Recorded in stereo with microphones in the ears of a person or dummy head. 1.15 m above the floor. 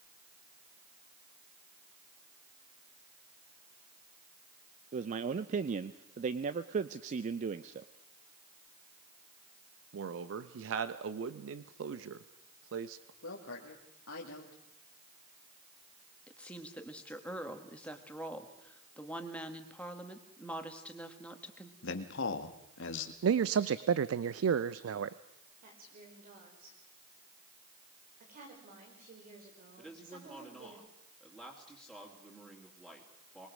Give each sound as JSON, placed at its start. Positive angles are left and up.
{"t": 4.9, "sound": "a man speaking", "side_deg": -40, "distance_m": 0.7}
{"t": 9.9, "sound": "a man speaking", "side_deg": -70, "distance_m": 1.2}
{"t": 13.2, "sound": "a woman speaking", "side_deg": 75, "distance_m": 2.5}
{"t": 16.3, "sound": "a woman speaking", "side_deg": 10, "distance_m": 2.0}
{"t": 21.8, "sound": "a man speaking", "side_deg": 65, "distance_m": 1.8}
{"t": 23.2, "sound": "a man speaking", "side_deg": -75, "distance_m": 0.7}
{"t": 25.6, "sound": "a woman speaking", "side_deg": -45, "distance_m": 5.5}
{"t": 29.8, "sound": "a man speaking", "side_deg": -5, "distance_m": 3.0}